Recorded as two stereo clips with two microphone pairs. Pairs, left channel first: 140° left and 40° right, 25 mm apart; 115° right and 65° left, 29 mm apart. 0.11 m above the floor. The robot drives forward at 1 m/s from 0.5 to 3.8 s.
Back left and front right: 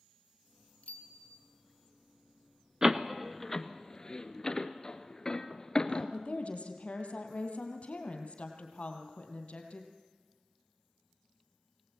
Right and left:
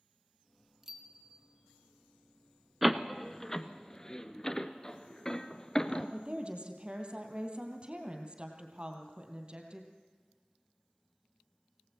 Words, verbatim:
But they're just a parasite race on the Terrans, Doctor Paula Quinton objected.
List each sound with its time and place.
0.8 s a bicycle bell: 140° left, 2.5 m; by 1.4 s 150° left, 3 m
2.8 s a door slam: 5° right, 0.9 m; by 6.1 s 175° right, 1.1 m
5.9 s a woman speaking: 115° left, 3 m